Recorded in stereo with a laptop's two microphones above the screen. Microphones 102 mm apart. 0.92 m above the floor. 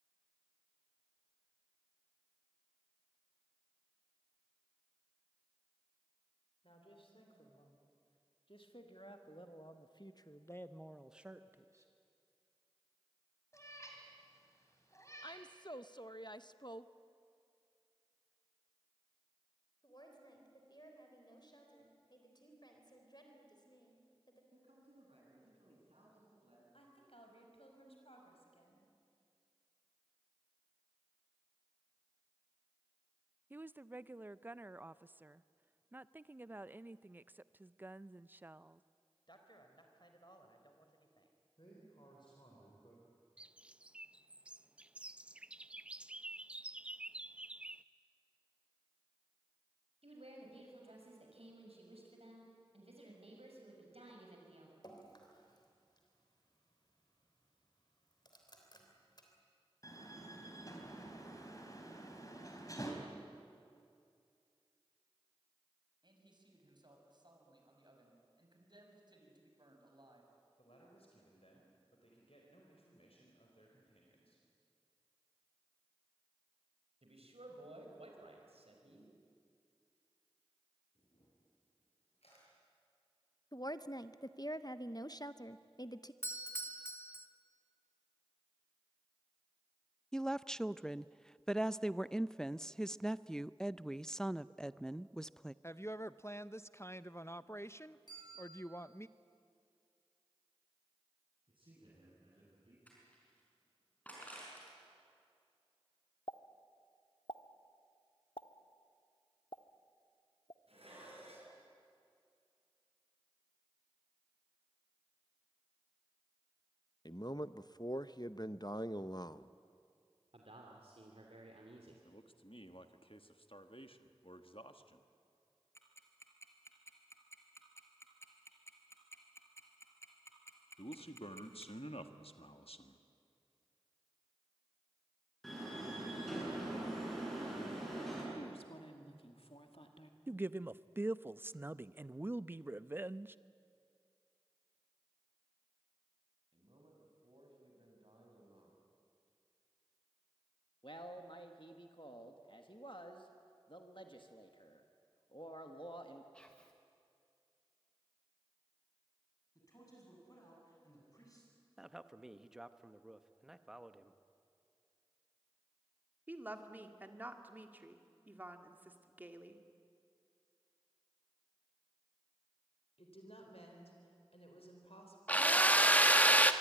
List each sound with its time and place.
6.6 s a man speaking: 65° left (ahead or behind), 4.5 m; by 11.9 s 35° right (ahead or behind), 1.5 m
13.5 s a cat meowing: 30° left (ahead or behind), 3 m
15.2 s a woman speaking: 45° left (ahead or behind), 0.7 m
19.8 s a woman speaking: 45° left (ahead or behind), 3.5 m
24.5 s a man speaking: 75° right (ahead or behind), 9.5 m
26.7 s a woman speaking: 70° left (ahead or behind), 5.5 m
33.5 s a woman speaking: 20° right (ahead or behind), 0.5 m
39.3 s a man speaking: 50° left (ahead or behind), 4 m
41.6 s a man speaking: 50° left (ahead or behind), 4 m
43.4 s a bird: 10° right (ahead or behind), 0.5 m
50.0 s a woman speaking: 80° right, 6.5 m
54.8 s dripping: 45° left (ahead or behind), 3 m
59.8 s a door slam: 35° left (ahead or behind), 4 m
66.0 s a man speaking: 45° right (ahead or behind), 6 m
70.6 s a man speaking: 75° left (ahead or behind), 4.5 m
77.0 s a man speaking: 85° right, 4.5 m
81.0 s a camera shutter: 80° left, 8.5 m
83.5 s a woman speaking: 40° left (ahead or behind), 0.7 m
86.2 s a doorbell: 25° left (ahead or behind), 1.4 m
90.1 s a woman speaking: 5° left (ahead or behind), 0.5 m
95.6 s a woman speaking: 25° left (ahead or behind), 0.5 m
98.1 s a bell: 45° left (ahead or behind), 9.5 m
101.5 s a man speaking: 55° right (ahead or behind), 9 m
102.9 s crushing: 15° left (ahead or behind), 5.5 m
106.3 s a pop: 60° left (ahead or behind), 0.8 m
110.7 s dishes clattering: 75° right (ahead or behind), 8.5 m
117.0 s a man speaking: 40° left (ahead or behind), 0.6 m
120.3 s a man speaking: 80° right, 2.5 m
122.0 s a man speaking: 65° left (ahead or behind), 1.5 m
125.8 s ticking: 25° left (ahead or behind), 3 m
130.8 s a man speaking: 75° left (ahead or behind), 1.5 m
135.4 s a door slam: centre (ahead or behind), 7.5 m
138.3 s a woman speaking: 70° left (ahead or behind), 2 m
140.3 s a man speaking: 20° right (ahead or behind), 0.6 m
146.5 s a man speaking: 60° right (ahead or behind), 6.5 m
150.8 s a man speaking: 55° left (ahead or behind), 1.5 m
156.3 s whispering: 10° left (ahead or behind), 1.3 m
159.6 s a man speaking: 35° left (ahead or behind), 9 m
161.8 s a man speaking: 5° right (ahead or behind), 0.8 m
166.3 s a woman speaking: 20° right (ahead or behind), 2 m
173.0 s a woman speaking: 80° left, 4.5 m
175.3 s a drill: 15° left (ahead or behind), 1.4 m